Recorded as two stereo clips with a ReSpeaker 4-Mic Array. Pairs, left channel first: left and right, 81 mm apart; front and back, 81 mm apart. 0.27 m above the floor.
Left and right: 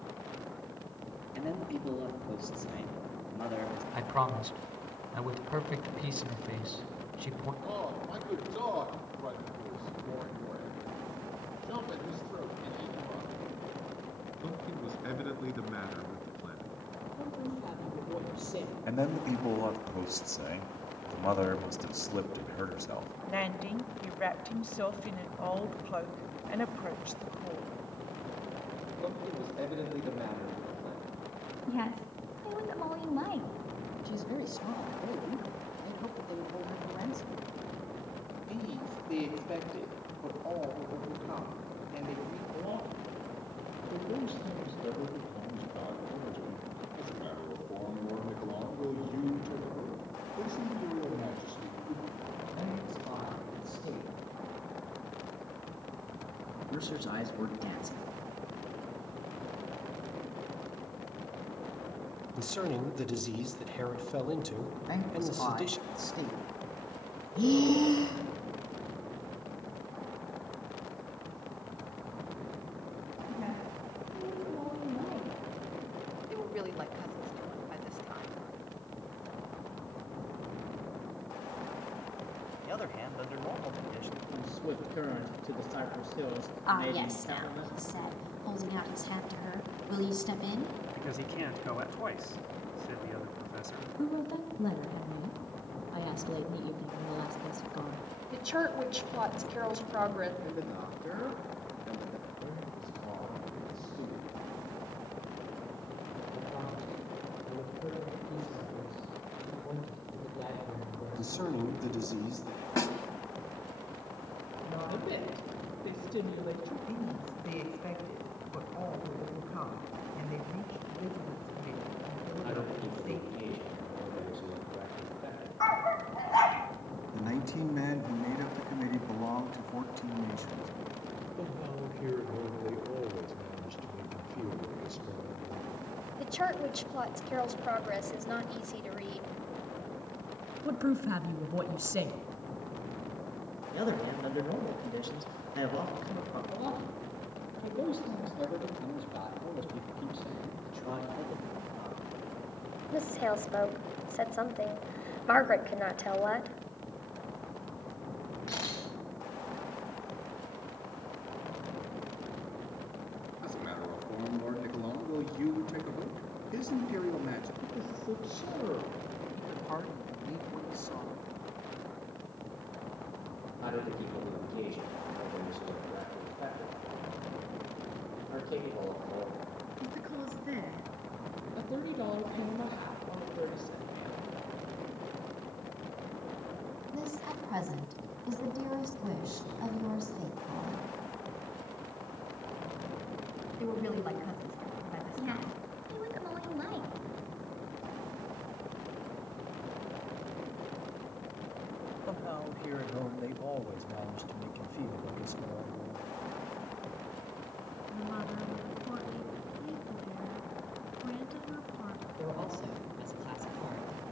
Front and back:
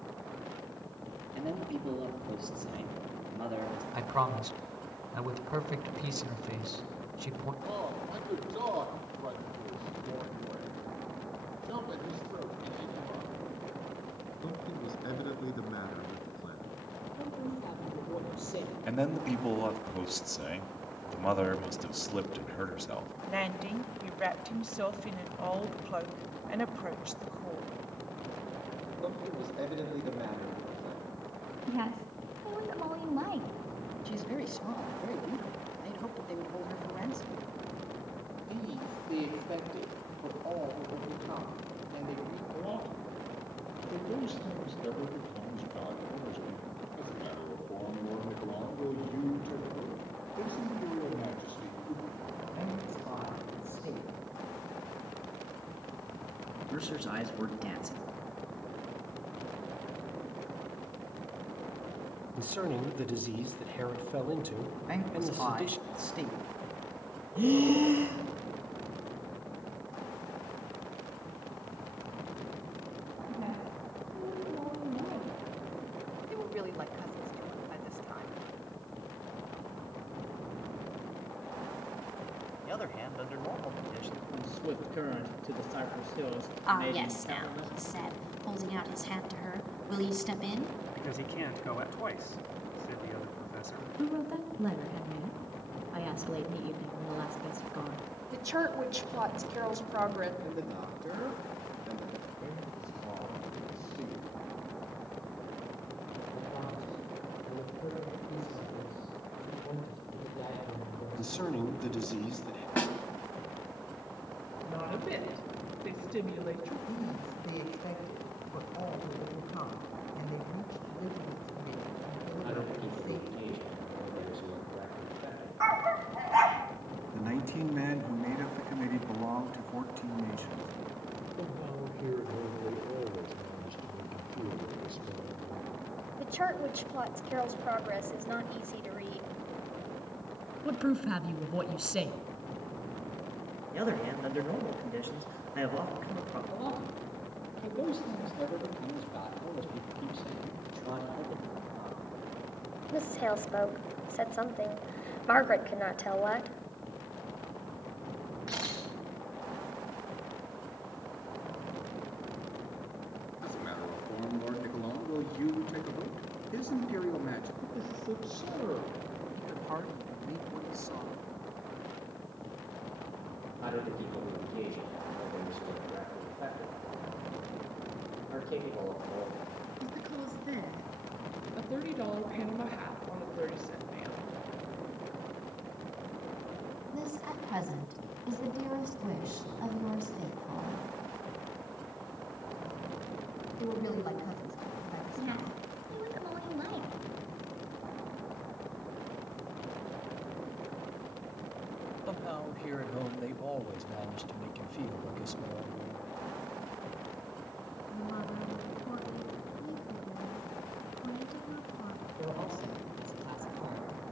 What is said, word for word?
And then the people on the post say, Mother, I promised, and with perfect peace in her face, she pointed. Oh, my good dog, cried the boy, going away. Jump at his throat, something was evidently the matter with the planet. Something's happened with what you said. And then the people at the post say, the mother must have slipped and hurt herself. Landing, he wrapped himself in an old cloak and approached the court. Something was evidently the matter with the planet. Yes, I wonder all you like. She's very strong, very weak. I'd hoped that they would hold her for ransom. These they expected, but all were overcome, and they grieved along. But those things ever become God punishment. As a matter of form, Lord Michelangelo, you took over, facing the Royal Majesty and his eye stayed. Mercer's eyes were dancing. Concerning the disease that Herod fell into, and the sedition state. Yes, I wonder all you like. They were really like cousins to us by this time. On the other hand, under normal conditions, from swift current to the Cypress Hills. Ah, yes, now, he said, holding out his hand to her. Will you step in? Because he can't go out twice, said the other professor. Who wrote that letter, Henrietta? I asked late in the evening when the last guest had gone. The chart which plots Carol's progress. And the doctor, and the Copernicus card, stated. I promised, and with perfect peace in her face, she pointed to the dagger in her breast. Concerning the disease that... Not a bit. They stimulate your ease, they expected, but all were overcome, and they reached Vigilance Committee in Philadelphia. I don't think people on vacation have more days who like breakfast better. The nineteen men who made up the committee belonged to fourteen nations. Somehow, here at home, they always manage to make you feel like a small woman. The chart which plots Carol's progress is not easy to read. What proof have you of what you say? On the other hand, under normal conditions, I have often come across a lot. Could those things ever become as valuable as people keep saying? Try heaven would not. Missus Hale spoke, said something. Margaret could not tell what. As a matter of form, Lord Nicolon, will you take a vote? His Imperial Majesty. But this is absurd. He could hardly believe what he saw. How did the people on vacation then, or those who are directly affected by them, are capable of whole? Is the cause there? A thirty dollar Panama hat on a thirty cent band. This, at present, is the dearest wish of yours faithfully. They were really like cousins to us by this yes. time. I want them all you like. Somehow, here at home, they always manage to make you feel like a small boy. The mother, with a courtly but playful air, pointed to her part. They were all sent as a class apart.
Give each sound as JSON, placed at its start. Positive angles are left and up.
{"t": 1.4, "sound": "a man speaking", "azimuth_deg": 170, "distance_m": 4.5}
{"t": 3.9, "sound": "a man speaking", "azimuth_deg": -160, "distance_m": 1.9}
{"t": 7.6, "sound": "a man speaking", "azimuth_deg": 170, "distance_m": 8.0}
{"t": 14.4, "sound": "a man speaking", "azimuth_deg": 25, "distance_m": 3.5}
{"t": 17.2, "sound": "a woman speaking", "azimuth_deg": 55, "distance_m": 6.5}
{"t": 18.9, "sound": "a man speaking", "azimuth_deg": 90, "distance_m": 1.4}
{"t": 23.3, "sound": "a woman speaking", "azimuth_deg": 120, "distance_m": 0.9}
{"t": 29.0, "sound": "a man speaking", "azimuth_deg": 160, "distance_m": 8.5}
{"t": 31.7, "sound": "a woman speaking", "azimuth_deg": 145, "distance_m": 1.6}
{"t": 34.0, "sound": "a man speaking", "azimuth_deg": 75, "distance_m": 2.0}
{"t": 38.5, "sound": "a woman speaking", "azimuth_deg": 170, "distance_m": 7.0}
{"t": 42.5, "sound": "a man speaking", "azimuth_deg": 85, "distance_m": 6.5}
{"t": 47.0, "sound": "a man speaking", "azimuth_deg": 70, "distance_m": 8.0}
{"t": 52.4, "sound": "a man speaking", "azimuth_deg": 120, "distance_m": 9.0}
{"t": 56.7, "sound": "a man speaking", "azimuth_deg": 100, "distance_m": 3.5}
{"t": 62.4, "sound": "a man speaking", "azimuth_deg": 160, "distance_m": 1.4}
{"t": 64.8, "sound": "a man speaking", "azimuth_deg": 105, "distance_m": 2.5}
{"t": 67.3, "sound": "breathing", "azimuth_deg": 115, "distance_m": 3.5}
{"t": 73.3, "sound": "a woman speaking", "azimuth_deg": 160, "distance_m": 6.0}
{"t": 76.3, "sound": "a woman speaking", "azimuth_deg": -150, "distance_m": 1.2}
{"t": 82.6, "sound": "a man speaking", "azimuth_deg": 55, "distance_m": 1.1}
{"t": 84.3, "sound": "a man speaking", "azimuth_deg": 135, "distance_m": 4.5}
{"t": 86.7, "sound": "a woman speaking", "azimuth_deg": 85, "distance_m": 3.0}
{"t": 91.0, "sound": "a man speaking", "azimuth_deg": 55, "distance_m": 2.0}
{"t": 94.0, "sound": "a woman speaking", "azimuth_deg": 110, "distance_m": 3.0}
{"t": 98.3, "sound": "a woman speaking", "azimuth_deg": -165, "distance_m": 1.5}
{"t": 100.4, "sound": "a man speaking", "azimuth_deg": 155, "distance_m": 4.0}
{"t": 102.3, "sound": "a man speaking", "azimuth_deg": 105, "distance_m": 5.0}
{"t": 106.3, "sound": "a man speaking", "azimuth_deg": 50, "distance_m": 7.0}
{"t": 111.2, "sound": "a man speaking", "azimuth_deg": 75, "distance_m": 2.5}
{"t": 112.8, "sound": "a snare drum", "azimuth_deg": 65, "distance_m": 2.0}
{"t": 114.6, "sound": "a woman speaking", "azimuth_deg": 105, "distance_m": 5.5}
{"t": 116.9, "sound": "a woman speaking", "azimuth_deg": 35, "distance_m": 2.5}
{"t": 122.4, "sound": "a man speaking", "azimuth_deg": 160, "distance_m": 10.0}
{"t": 125.6, "sound": "a dog barking", "azimuth_deg": 130, "distance_m": 3.5}
{"t": 127.1, "sound": "a man speaking", "azimuth_deg": 130, "distance_m": 2.5}
{"t": 131.4, "sound": "a man speaking", "azimuth_deg": -175, "distance_m": 5.0}
{"t": 136.2, "sound": "a woman speaking", "azimuth_deg": 170, "distance_m": 1.3}
{"t": 140.7, "sound": "a woman speaking", "azimuth_deg": -115, "distance_m": 1.5}
{"t": 143.7, "sound": "a man speaking", "azimuth_deg": 120, "distance_m": 4.0}
{"t": 146.5, "sound": "a man speaking", "azimuth_deg": 75, "distance_m": 7.5}
{"t": 150.6, "sound": "a man speaking", "azimuth_deg": 170, "distance_m": 9.0}
{"t": 152.9, "sound": "a woman speaking", "azimuth_deg": 45, "distance_m": 1.1}
{"t": 158.5, "sound": "a camera shutter", "azimuth_deg": 140, "distance_m": 5.5}
{"t": 163.4, "sound": "a man speaking", "azimuth_deg": 65, "distance_m": 3.5}
{"t": 167.6, "sound": "a man speaking", "azimuth_deg": 140, "distance_m": 6.0}
{"t": 169.4, "sound": "a woman speaking", "azimuth_deg": 145, "distance_m": 1.7}
{"t": 173.6, "sound": "a man speaking", "azimuth_deg": 135, "distance_m": 10.0}
{"t": 179.8, "sound": "a woman speaking", "azimuth_deg": -145, "distance_m": 4.0}
{"t": 181.6, "sound": "a woman speaking", "azimuth_deg": 100, "distance_m": 5.0}
{"t": 186.9, "sound": "a woman speaking", "azimuth_deg": -145, "distance_m": 2.5}
{"t": 193.6, "sound": "a woman speaking", "azimuth_deg": 35, "distance_m": 2.5}
{"t": 195.2, "sound": "a woman speaking", "azimuth_deg": -155, "distance_m": 3.5}
{"t": 202.1, "sound": "a man speaking", "azimuth_deg": 80, "distance_m": 1.2}
{"t": 207.9, "sound": "a woman speaking", "azimuth_deg": 20, "distance_m": 3.0}
{"t": 212.2, "sound": "a man speaking", "azimuth_deg": -170, "distance_m": 7.5}